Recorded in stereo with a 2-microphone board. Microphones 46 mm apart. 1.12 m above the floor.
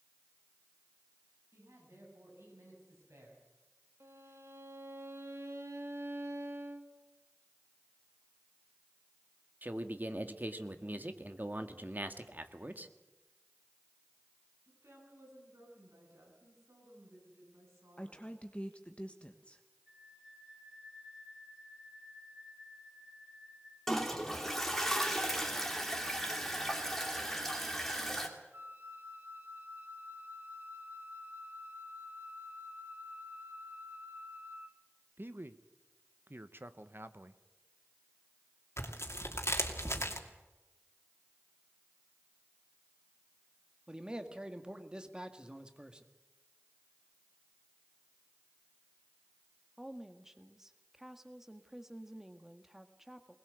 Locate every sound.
1.5 s a man speaking: 75° right (ahead or behind), 7.5 m; by 3.4 s 80° right, 6.5 m
4.0 s a violin: 75° right (ahead or behind), 2 m
9.6 s a man speaking: 40° right (ahead or behind), 1.6 m
14.7 s a woman speaking: 70° right (ahead or behind), 9.5 m
18.0 s a woman speaking: 25° left (ahead or behind), 1.5 m
19.9 s a flute: 10° right (ahead or behind), 6 m
23.9 s a toilet flushing: 10° left (ahead or behind), 3 m
28.5 s a flute: 45° right (ahead or behind), 1.2 m
35.2 s a man speaking: 50° right (ahead or behind), 1.2 m
38.8 s tearing paper: 70° left (ahead or behind), 2.5 m
43.9 s a man speaking: 15° right (ahead or behind), 1.9 m
49.8 s a woman speaking: 10° right (ahead or behind), 1.6 m